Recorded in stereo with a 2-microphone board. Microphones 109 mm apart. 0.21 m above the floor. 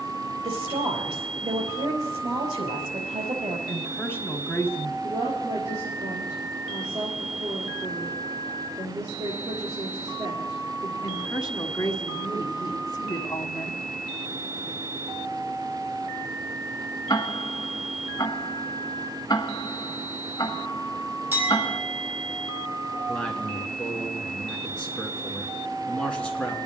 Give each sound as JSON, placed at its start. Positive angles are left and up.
{"t": 0.4, "sound": "a woman speaking", "side_deg": -50, "distance_m": 4.0}
{"t": 3.7, "sound": "a woman speaking", "side_deg": 20, "distance_m": 1.2}
{"t": 5.0, "sound": "a woman speaking", "side_deg": -30, "distance_m": 4.5}
{"t": 11.0, "sound": "a woman speaking", "side_deg": 40, "distance_m": 1.3}
{"t": 17.1, "sound": "ticking", "side_deg": 40, "distance_m": 1.0}
{"t": 21.3, "sound": "a clink", "side_deg": -20, "distance_m": 4.5}
{"t": 23.1, "sound": "a man speaking", "side_deg": 10, "distance_m": 3.0}